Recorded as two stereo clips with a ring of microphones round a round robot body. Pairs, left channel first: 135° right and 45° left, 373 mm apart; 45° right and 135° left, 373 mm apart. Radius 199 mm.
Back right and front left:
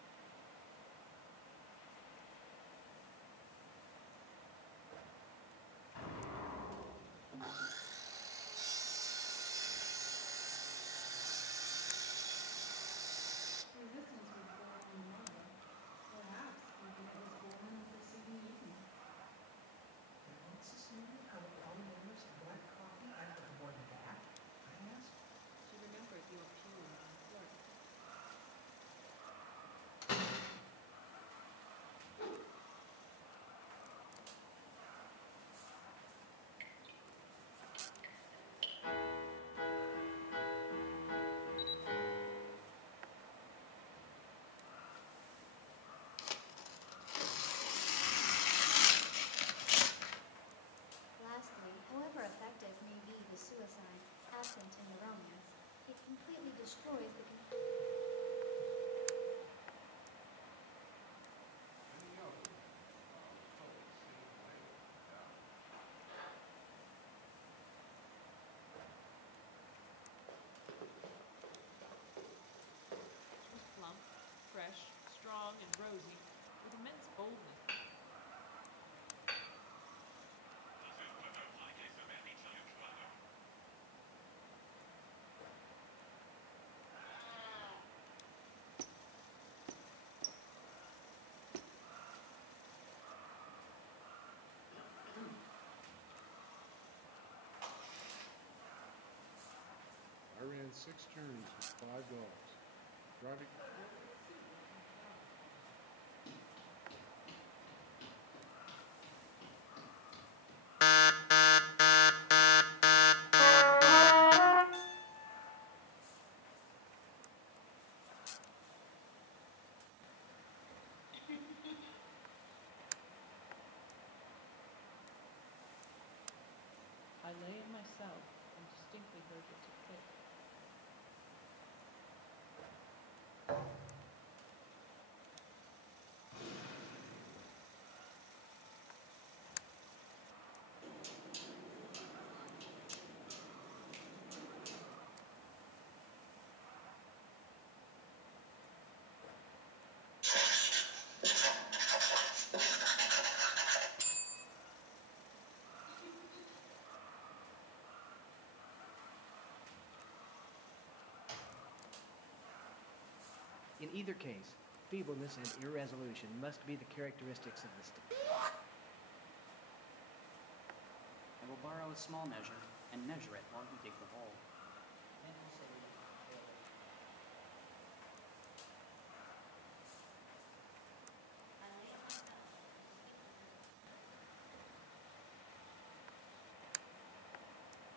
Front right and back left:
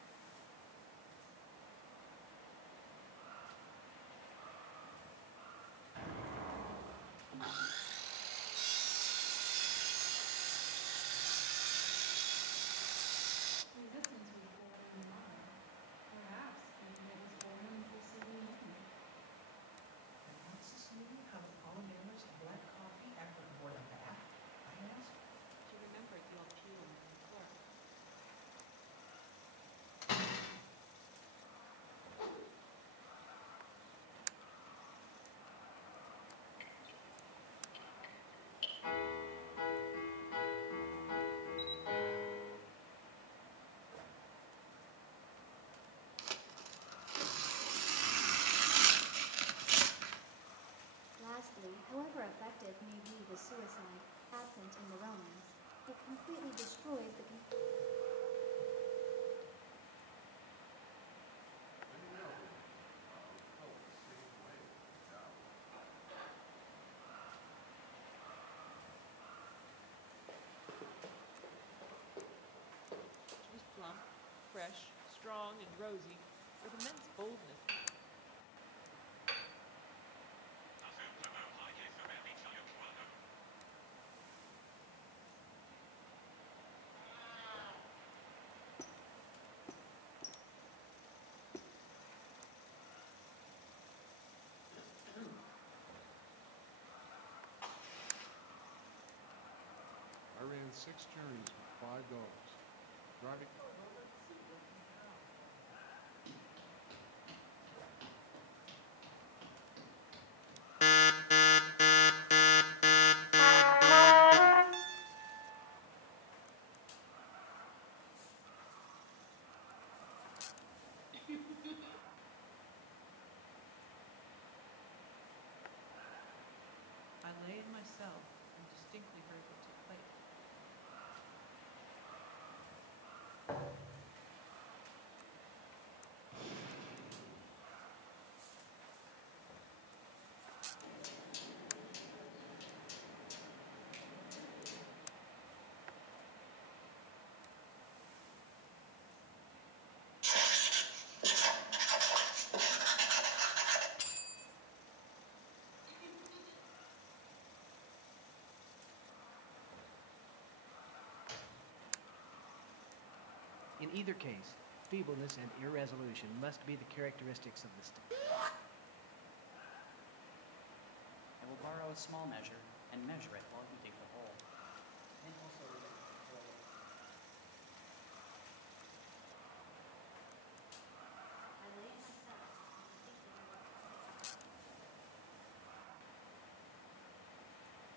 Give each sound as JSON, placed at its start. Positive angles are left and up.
{"t": 6.0, "sound": "an explosion", "azimuth_deg": -175, "distance_m": 6.5}
{"t": 7.3, "sound": "sawing", "azimuth_deg": 125, "distance_m": 0.5}
{"t": 13.7, "sound": "a woman speaking", "azimuth_deg": 160, "distance_m": 2.0}
{"t": 20.2, "sound": "a man speaking", "azimuth_deg": 125, "distance_m": 4.0}
{"t": 25.7, "sound": "a woman speaking", "azimuth_deg": 110, "distance_m": 1.5}
{"t": 30.0, "sound": "a door slam", "azimuth_deg": -80, "distance_m": 1.6}
{"t": 32.2, "sound": "a whoosh", "azimuth_deg": -75, "distance_m": 1.3}
{"t": 36.6, "sound": "dripping", "azimuth_deg": 10, "distance_m": 2.5}
{"t": 38.8, "sound": "a piano", "azimuth_deg": -80, "distance_m": 2.0}
{"t": 41.6, "sound": "a camera shutter", "azimuth_deg": -125, "distance_m": 0.8}
{"t": 46.2, "sound": "tearing paper", "azimuth_deg": -175, "distance_m": 0.6}
{"t": 51.2, "sound": "a woman speaking", "azimuth_deg": -145, "distance_m": 1.7}
{"t": 57.5, "sound": "a phone ringing", "azimuth_deg": 140, "distance_m": 1.8}
{"t": 61.9, "sound": "a man speaking", "azimuth_deg": 45, "distance_m": 5.5}
{"t": 65.7, "sound": "dishes clattering", "azimuth_deg": 105, "distance_m": 8.5}
{"t": 70.3, "sound": "running footsteps", "azimuth_deg": 50, "distance_m": 3.0}
{"t": 73.4, "sound": "a woman speaking", "azimuth_deg": -135, "distance_m": 0.8}
{"t": 77.7, "sound": "hammering", "azimuth_deg": 140, "distance_m": 4.0}
{"t": 80.8, "sound": "whispering", "azimuth_deg": 115, "distance_m": 1.2}
{"t": 86.9, "sound": "a cat meowing", "azimuth_deg": -170, "distance_m": 2.0}
{"t": 88.8, "sound": "a squeak", "azimuth_deg": 40, "distance_m": 0.6}
{"t": 94.7, "sound": "a cough", "azimuth_deg": -95, "distance_m": 1.2}
{"t": 97.6, "sound": "a crack", "azimuth_deg": 40, "distance_m": 4.0}
{"t": 100.3, "sound": "a man speaking", "azimuth_deg": 110, "distance_m": 0.9}
{"t": 103.6, "sound": "a man speaking", "azimuth_deg": 155, "distance_m": 3.0}
{"t": 106.3, "sound": "running footsteps", "azimuth_deg": 145, "distance_m": 8.0}
{"t": 110.8, "sound": "an alarm", "azimuth_deg": -115, "distance_m": 0.7}
{"t": 113.4, "sound": "a trumpet", "azimuth_deg": -55, "distance_m": 1.1}
{"t": 114.7, "sound": "a piano", "azimuth_deg": 150, "distance_m": 0.8}
{"t": 121.1, "sound": "laughter", "azimuth_deg": -160, "distance_m": 2.5}
{"t": 127.2, "sound": "a woman speaking", "azimuth_deg": 150, "distance_m": 1.1}
{"t": 133.5, "sound": "a thud", "azimuth_deg": 35, "distance_m": 3.0}
{"t": 136.3, "sound": "a gunshot", "azimuth_deg": -165, "distance_m": 4.5}
{"t": 140.8, "sound": "knocking", "azimuth_deg": -30, "distance_m": 1.8}
{"t": 143.9, "sound": "a finger snap", "azimuth_deg": 85, "distance_m": 6.0}
{"t": 150.2, "sound": "writing", "azimuth_deg": 105, "distance_m": 1.5}
{"t": 154.0, "sound": "a bell", "azimuth_deg": -35, "distance_m": 3.5}
{"t": 155.9, "sound": "laughter", "azimuth_deg": 145, "distance_m": 4.0}
{"t": 161.3, "sound": "a clap", "azimuth_deg": 80, "distance_m": 4.0}
{"t": 163.8, "sound": "a man speaking", "azimuth_deg": 135, "distance_m": 0.7}
{"t": 168.1, "sound": "a shout", "azimuth_deg": 80, "distance_m": 0.7}
{"t": 171.4, "sound": "a man speaking", "azimuth_deg": -45, "distance_m": 1.3}
{"t": 175.2, "sound": "a man speaking", "azimuth_deg": 40, "distance_m": 4.5}
{"t": 181.6, "sound": "a woman speaking", "azimuth_deg": 50, "distance_m": 7.5}